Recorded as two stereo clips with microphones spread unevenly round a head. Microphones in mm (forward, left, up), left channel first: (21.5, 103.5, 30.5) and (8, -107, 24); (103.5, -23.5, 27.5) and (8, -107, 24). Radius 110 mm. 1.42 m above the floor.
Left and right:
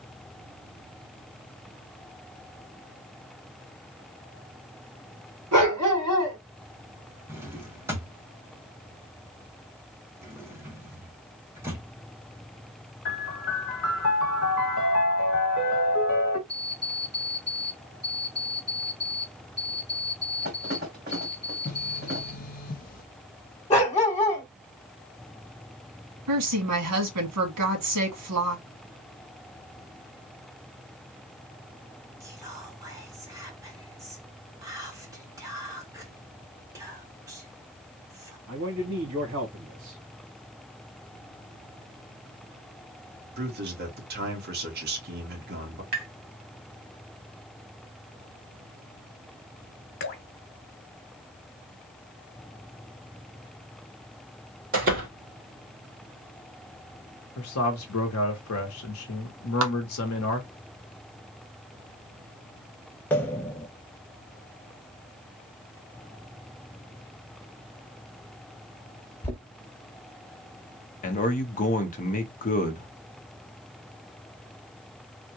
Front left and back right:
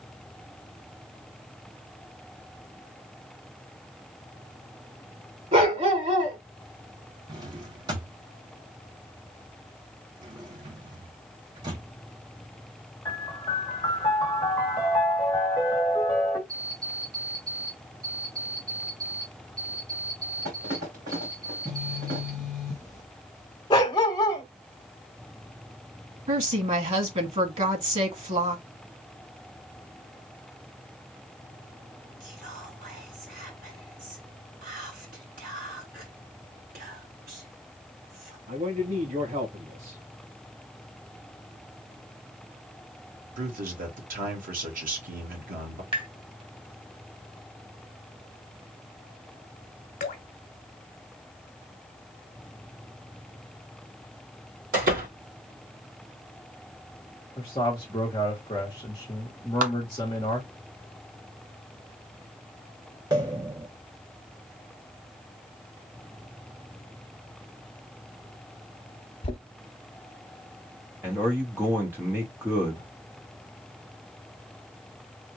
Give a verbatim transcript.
Percy, my husband, for God's sake, flop. It always happens after dark. Don't. I'm going to need your help in this. Truth is that the time for such a scheme had gone by. Her sobs broke out afresh, and she murmured some inarticulate. And are you going to make good?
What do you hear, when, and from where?
5.5 s a dog barking: 110° right, 2 m
7.3 s a drawer: 165° right, 0.7 m
13.1 s a piano: 115° left, 1.3 m
16.5 s an alarm clock: 145° right, 2.5 m
21.6 s a phone buzzing: 130° left, 0.7 m
23.7 s a dog barking: 60° left, 1.2 m
26.3 s a woman speaking: 105° right, 1.7 m
32.2 s whispering: 170° right, 1.2 m
38.5 s a man speaking: 120° right, 1.4 m
43.4 s a man speaking: 140° right, 1.4 m
45.9 s tapping: 120° right, 1.5 m
50.0 s dripping: 40° left, 0.9 m
54.7 s a door slam: 145° right, 1.7 m
57.4 s a man speaking: 110° left, 0.9 m
59.6 s a clap: 125° right, 0.9 m
63.1 s a pop: 165° left, 0.5 m
69.2 s knocking: 10° left, 0.9 m
71.0 s a man speaking: 140° left, 0.7 m